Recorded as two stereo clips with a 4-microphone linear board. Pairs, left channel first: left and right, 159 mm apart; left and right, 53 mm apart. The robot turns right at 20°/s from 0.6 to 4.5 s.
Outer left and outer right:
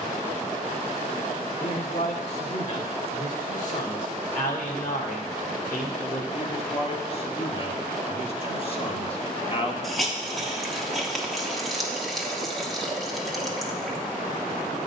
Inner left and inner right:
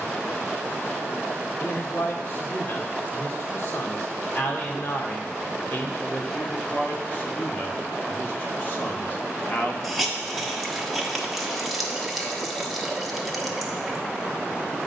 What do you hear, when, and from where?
1.6 s a man speaking: 40° left, 1.8 m; by 6.2 s 95° left, 1.8 m
6.3 s a man speaking: 40° left (ahead or behind), 1.1 m
9.8 s a hiss: centre (ahead or behind), 0.9 m